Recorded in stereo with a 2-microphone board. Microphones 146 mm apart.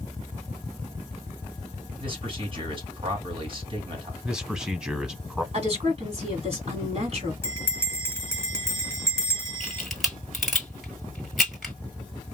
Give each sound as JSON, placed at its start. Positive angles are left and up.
{"t": 2.0, "sound": "a man speaking", "side_deg": -35, "distance_m": 2.0}
{"t": 4.2, "sound": "a man speaking", "side_deg": -5, "distance_m": 1.2}
{"t": 5.5, "sound": "a woman speaking", "side_deg": -40, "distance_m": 1.8}
{"t": 7.4, "sound": "a bell", "side_deg": 15, "distance_m": 1.2}
{"t": 9.6, "sound": "a camera shutter", "side_deg": 0, "distance_m": 1.4}